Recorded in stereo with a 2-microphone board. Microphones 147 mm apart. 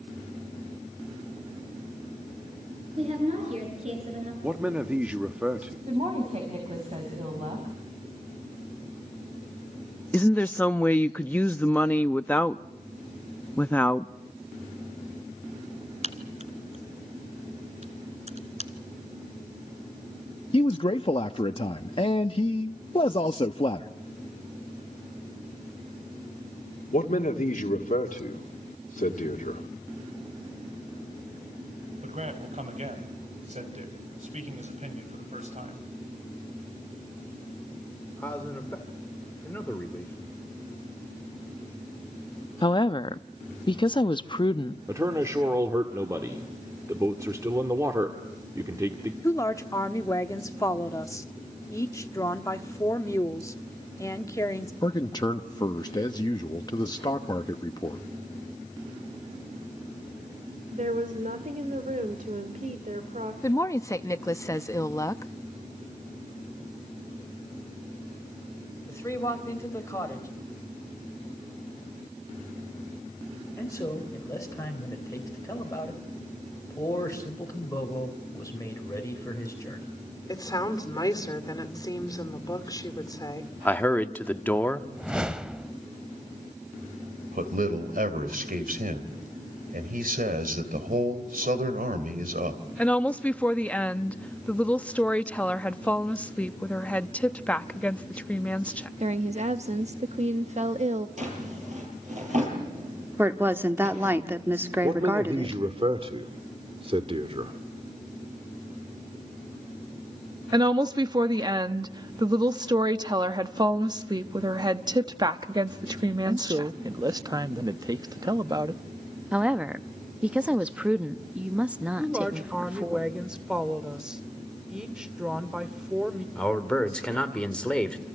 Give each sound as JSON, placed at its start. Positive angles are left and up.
{"t": 3.0, "sound": "a woman speaking", "side_deg": -50, "distance_m": 9.5}
{"t": 4.4, "sound": "a man speaking", "side_deg": -10, "distance_m": 1.3}
{"t": 5.9, "sound": "a woman speaking", "side_deg": -50, "distance_m": 5.0}
{"t": 10.1, "sound": "a woman speaking", "side_deg": 10, "distance_m": 0.5}
{"t": 16.0, "sound": "a crack", "side_deg": -50, "distance_m": 1.6}
{"t": 20.5, "sound": "a man speaking", "side_deg": 35, "distance_m": 0.7}
{"t": 26.9, "sound": "a man speaking", "side_deg": 60, "distance_m": 2.0}
{"t": 32.0, "sound": "a man speaking", "side_deg": -50, "distance_m": 5.0}
{"t": 38.2, "sound": "a man speaking", "side_deg": 15, "distance_m": 2.5}
{"t": 42.6, "sound": "a woman speaking", "side_deg": 35, "distance_m": 0.6}
{"t": 44.9, "sound": "a man speaking", "side_deg": -20, "distance_m": 1.6}
{"t": 49.2, "sound": "a woman speaking", "side_deg": 20, "distance_m": 1.3}
{"t": 54.8, "sound": "a man speaking", "side_deg": 25, "distance_m": 1.1}
{"t": 60.7, "sound": "a woman speaking", "side_deg": -60, "distance_m": 1.9}
{"t": 63.4, "sound": "a woman speaking", "side_deg": 20, "distance_m": 0.6}
{"t": 68.9, "sound": "a man speaking", "side_deg": 20, "distance_m": 4.0}
{"t": 73.6, "sound": "a man speaking", "side_deg": 20, "distance_m": 4.0}
{"t": 80.3, "sound": "a woman speaking", "side_deg": 25, "distance_m": 2.5}
{"t": 83.7, "sound": "a man speaking", "side_deg": 10, "distance_m": 1.3}
{"t": 85.0, "sound": "a whoosh", "side_deg": -5, "distance_m": 1.0}
{"t": 87.4, "sound": "a man speaking", "side_deg": -75, "distance_m": 3.0}
{"t": 92.8, "sound": "a woman speaking", "side_deg": 10, "distance_m": 0.8}
{"t": 99.0, "sound": "a woman speaking", "side_deg": -50, "distance_m": 0.8}
{"t": 101.2, "sound": "a drawer", "side_deg": -55, "distance_m": 8.0}
{"t": 103.2, "sound": "a woman speaking", "side_deg": -15, "distance_m": 1.3}
{"t": 104.8, "sound": "a man speaking", "side_deg": -40, "distance_m": 2.0}
{"t": 110.5, "sound": "a woman speaking", "side_deg": -30, "distance_m": 1.1}
{"t": 116.2, "sound": "a man speaking", "side_deg": -25, "distance_m": 0.6}
{"t": 119.3, "sound": "a woman speaking", "side_deg": -10, "distance_m": 0.7}
{"t": 122.0, "sound": "a woman speaking", "side_deg": -5, "distance_m": 2.0}
{"t": 126.3, "sound": "a man speaking", "side_deg": 10, "distance_m": 2.5}